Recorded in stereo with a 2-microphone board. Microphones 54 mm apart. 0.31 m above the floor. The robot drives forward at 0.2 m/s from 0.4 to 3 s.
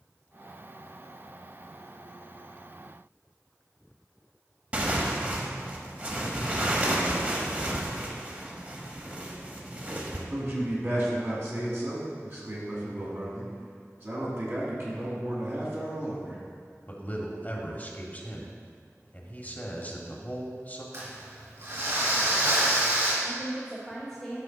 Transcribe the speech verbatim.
Don't you be bashful about saying something, exclaimed Leffingwell hurriedly, because I don't think I could keep on board a half hour longer. But little ever escapes him, and he says that the whole summer... I think it's a fine stand.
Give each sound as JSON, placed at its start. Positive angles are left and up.
{"t": 4.7, "sound": "tearing paper", "side_deg": -25, "distance_m": 1.0}
{"t": 10.3, "sound": "a man speaking", "side_deg": -45, "distance_m": 2.5}
{"t": 16.9, "sound": "a man speaking", "side_deg": 30, "distance_m": 1.2}
{"t": 20.9, "sound": "crumpling", "side_deg": -60, "distance_m": 3.5}
{"t": 23.2, "sound": "a woman speaking", "side_deg": 5, "distance_m": 1.5}